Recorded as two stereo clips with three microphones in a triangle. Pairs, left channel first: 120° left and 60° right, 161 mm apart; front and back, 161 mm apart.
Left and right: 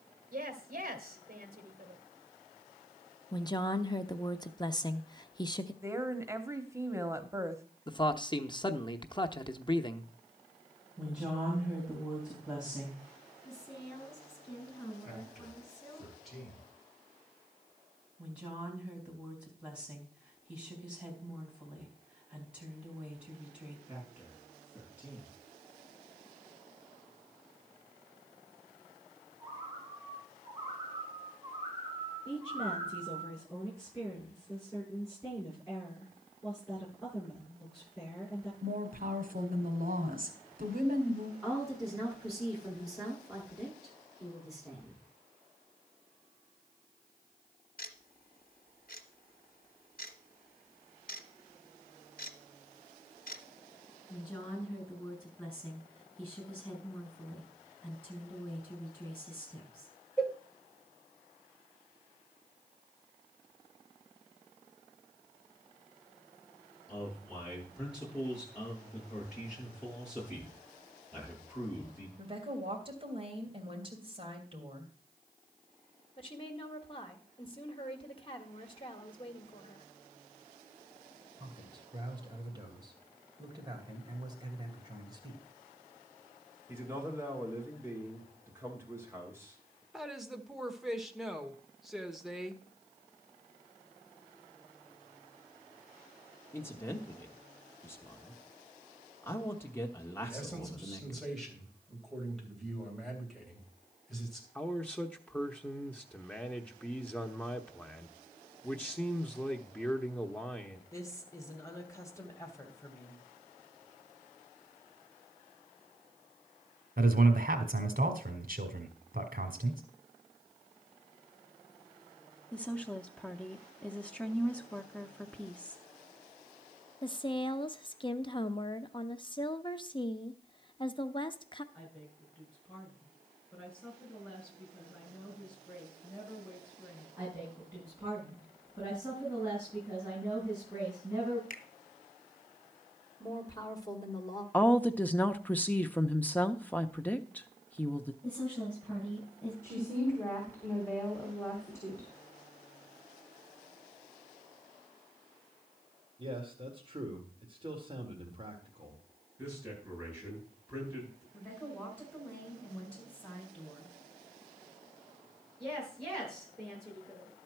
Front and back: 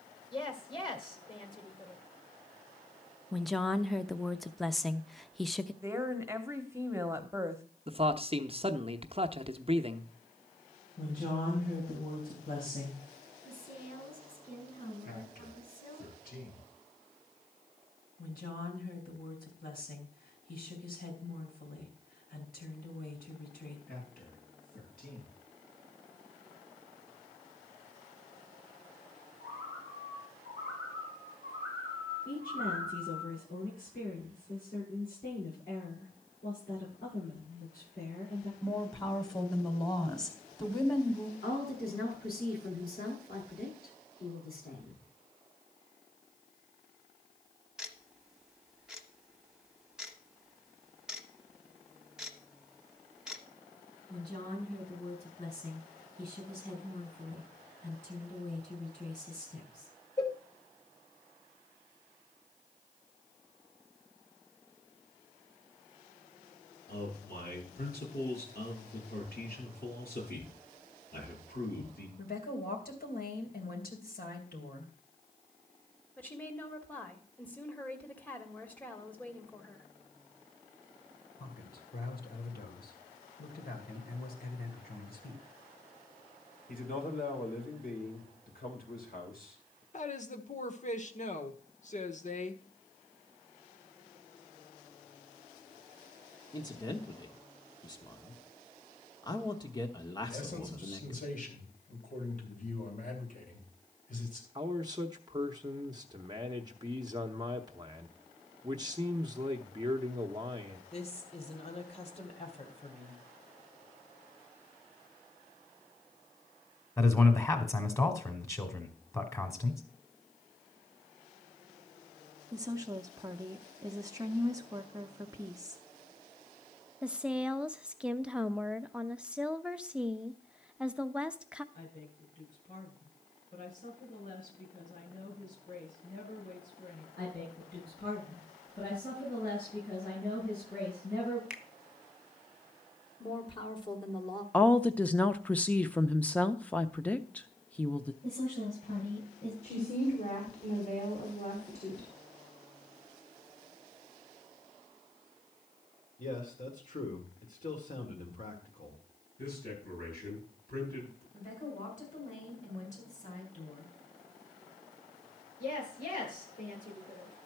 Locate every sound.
0.3 s a woman speaking: 55° right, 2 m
3.3 s a woman speaking: 90° left, 0.7 m
5.8 s a woman speaking: 120° right, 1.1 m
7.9 s a man speaking: 165° left, 0.8 m
11.0 s a woman speaking: 25° left, 3.5 m
13.4 s a woman speaking: 50° left, 4.5 m
15.0 s a man speaking: 30° left, 5.5 m
18.2 s a woman speaking: 20° left, 4 m
23.9 s a man speaking: 15° left, 4.5 m
29.4 s a bird: 10° left, 6 m
32.2 s a woman speaking: 30° left, 9.5 m
38.6 s a woman speaking: 60° right, 2.5 m
41.4 s a woman speaking: 25° left, 8 m
47.8 s ticking: 95° left, 1.1 m
54.1 s a woman speaking: 45° left, 6.5 m
60.2 s a cowbell: 35° left, 1.0 m
66.9 s a man speaking: 25° left, 7.5 m
72.2 s a woman speaking: 5° right, 3 m
76.2 s a woman speaking: 75° left, 1.8 m
81.4 s a man speaking: straight ahead, 2.5 m
86.7 s a man speaking: 15° left, 3 m
89.9 s a woman speaking: 30° left, 1.2 m
96.5 s a man speaking: 50° left, 1.1 m
100.2 s a man speaking: 30° left, 3.5 m
104.5 s a man speaking: 170° right, 0.8 m
110.9 s a woman speaking: 50° left, 2.5 m
117.0 s a man speaking: 70° right, 1.8 m
122.5 s a woman speaking: 170° right, 0.6 m
127.0 s a woman speaking: 105° left, 0.7 m
131.7 s a woman speaking: 35° left, 7.5 m
137.2 s a woman speaking: 20° left, 7.5 m
141.5 s a finger snap: 95° left, 1.4 m
143.2 s a woman speaking: 55° left, 1.9 m
144.5 s a woman speaking: 65° left, 0.6 m
148.2 s a woman speaking: 35° left, 8 m
149.6 s a woman speaking: 45° left, 2.5 m
156.2 s a man speaking: 15° right, 2 m
159.4 s a man speaking: 20° left, 8.5 m
161.3 s a woman speaking: 40° left, 5.5 m
165.6 s a woman speaking: 30° left, 8.5 m